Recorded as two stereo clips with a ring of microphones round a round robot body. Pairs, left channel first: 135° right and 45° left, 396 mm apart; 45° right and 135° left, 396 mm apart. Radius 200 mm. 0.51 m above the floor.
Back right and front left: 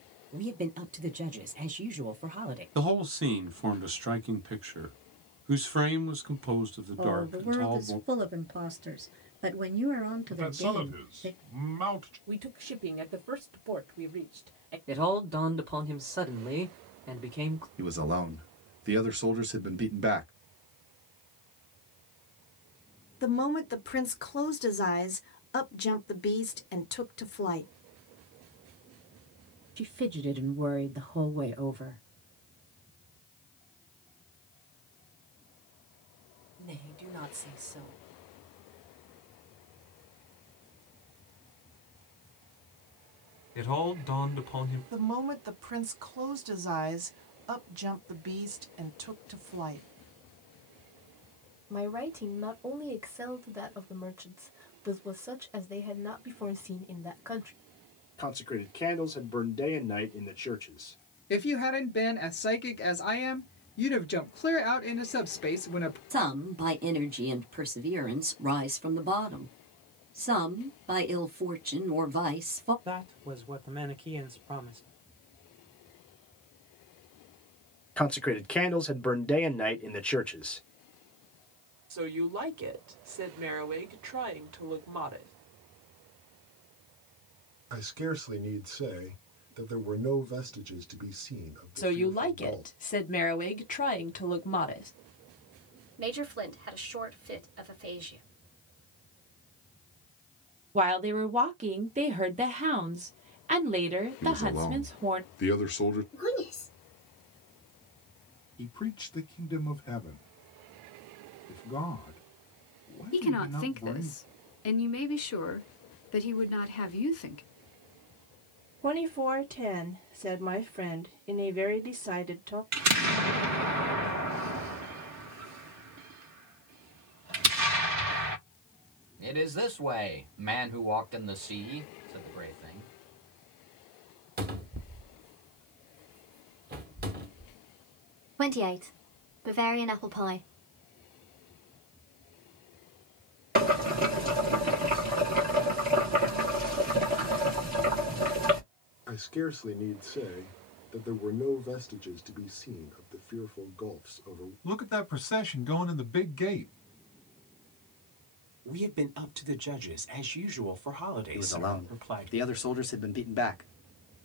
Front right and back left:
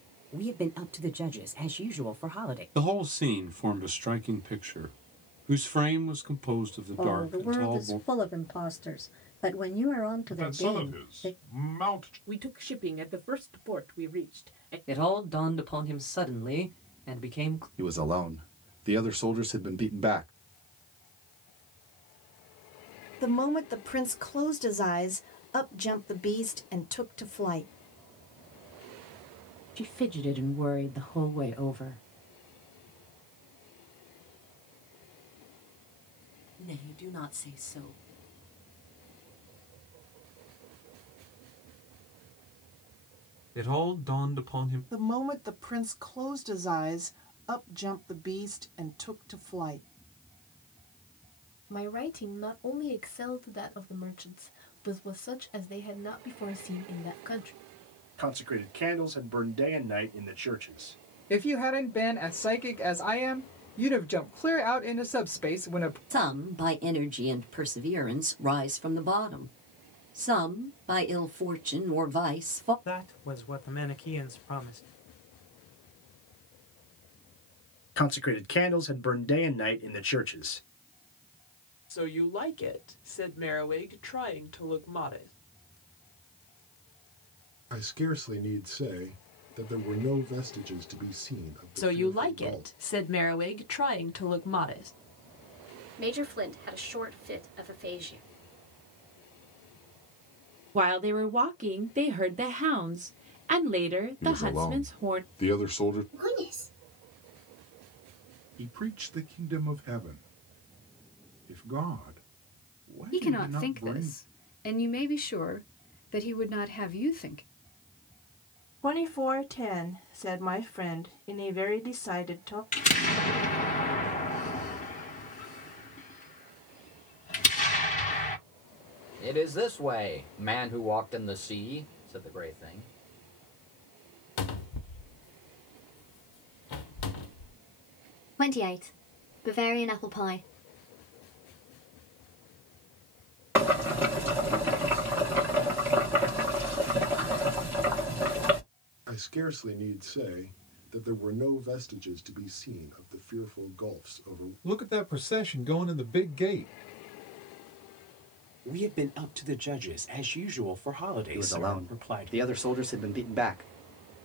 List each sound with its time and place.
0.3 s a woman speaking: 60° left, 0.6 m
2.8 s a man speaking: 75° left, 0.8 m
7.0 s a woman speaking: 30° left, 0.7 m
10.3 s a man speaking: 40° left, 1.5 m
12.3 s a woman speaking: 70° left, 1.2 m
14.9 s a man speaking: 40° left, 1.3 m
17.8 s a man speaking: 70° left, 0.8 m
23.2 s a woman speaking: 100° right, 0.8 m
29.8 s a woman speaking: 40° left, 1.1 m
36.6 s a woman speaking: straight ahead, 1.4 m
43.5 s a man speaking: 145° right, 1.3 m
44.9 s a woman speaking: 55° left, 1.0 m
51.7 s a woman speaking: 25° right, 1.3 m
58.2 s a man speaking: 150° left, 1.1 m
61.3 s a woman speaking: 125° right, 0.9 m
66.1 s a woman speaking: 85° left, 1.3 m
72.8 s a man speaking: 25° right, 0.8 m
78.0 s a man speaking: 50° right, 0.7 m
81.9 s a woman speaking: 10° left, 1.2 m
87.7 s a man speaking: 60° left, 1.7 m
91.8 s a woman speaking: 75° right, 1.0 m
96.0 s a woman speaking: 80° left, 1.6 m
100.8 s a woman speaking: 90° left, 0.7 m
104.2 s a man speaking: 105° right, 0.7 m
106.1 s a woman speaking: 155° left, 1.7 m
108.6 s a man speaking: 155° left, 1.1 m
113.1 s a woman speaking: 105° right, 0.8 m
118.8 s a woman speaking: 25° left, 1.2 m
122.7 s an explosion: 20° left, 1.0 m
129.2 s a man speaking: 35° left, 1.3 m
134.4 s a cupboard door: 20° right, 0.7 m
138.4 s a woman speaking: 20° left, 0.9 m
143.6 s boiling: 60° left, 1.4 m
149.1 s a man speaking: 140° left, 1.3 m
154.6 s a man speaking: 120° right, 1.5 m
158.7 s a woman speaking: 70° left, 1.2 m
161.3 s a man speaking: 140° right, 0.9 m